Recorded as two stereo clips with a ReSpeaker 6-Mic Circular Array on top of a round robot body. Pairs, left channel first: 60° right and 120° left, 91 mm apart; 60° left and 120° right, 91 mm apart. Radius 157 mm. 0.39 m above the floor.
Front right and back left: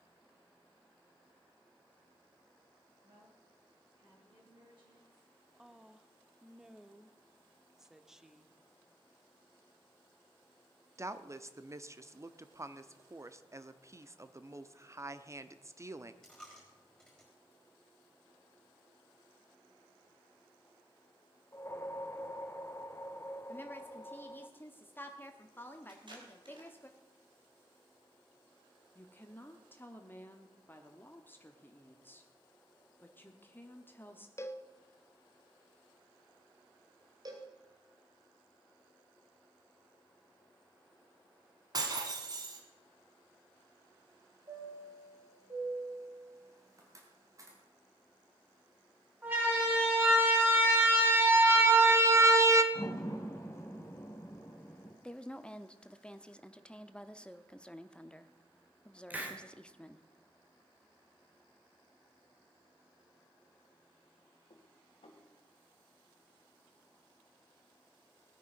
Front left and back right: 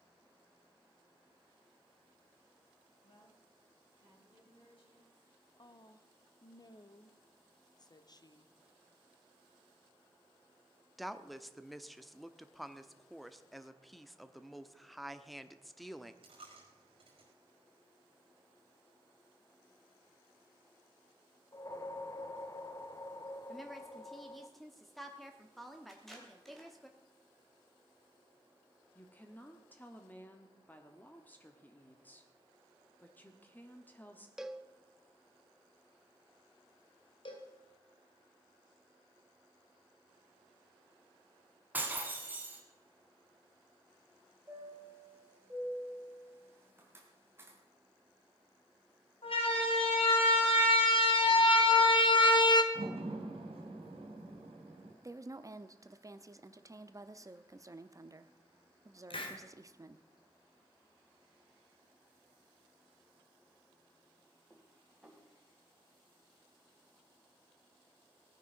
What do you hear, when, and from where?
3.0 s a woman speaking: 95° left, 7 m; by 5.3 s 85° left, 6.5 m
5.6 s a woman speaking: 35° left, 1.1 m
11.0 s a woman speaking: 150° left, 0.9 m
16.2 s a dropped coin: 145° right, 5 m
21.5 s a whoosh: 5° left, 0.6 m
23.5 s a woman speaking: 30° right, 1.3 m
25.9 s tape being pulled: 150° left, 3.5 m
28.9 s a woman speaking: 5° right, 1.3 m
34.4 s a cowbell: 40° right, 1.1 m
37.2 s a cowbell: 80° left, 2.5 m
41.7 s breaking glass: 170° left, 1.4 m
44.5 s a chime: 175° left, 3 m
49.2 s a siren: 50° left, 3.5 m; by 52.6 s 75° left, 1.1 m
52.7 s a door slam: 120° right, 3 m
55.0 s a woman speaking: 135° right, 0.9 m
59.1 s a hiss: 50° left, 1.9 m
64.5 s dishes clattering: 40° right, 2.5 m